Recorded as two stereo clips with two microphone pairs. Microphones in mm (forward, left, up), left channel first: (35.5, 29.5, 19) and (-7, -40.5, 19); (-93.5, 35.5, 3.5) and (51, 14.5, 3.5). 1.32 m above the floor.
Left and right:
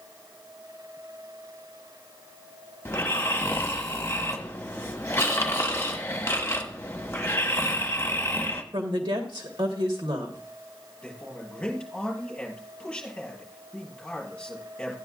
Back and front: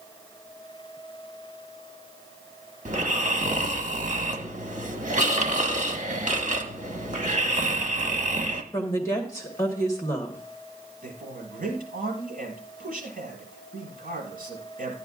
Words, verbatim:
From the depths of his love, they form a great army and push ahead, regardless of everything.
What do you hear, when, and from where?
2.9 s snoring: 5° left, 1.3 m
8.7 s a woman speaking: 120° right, 1.4 m
11.0 s a man speaking: 20° right, 4.5 m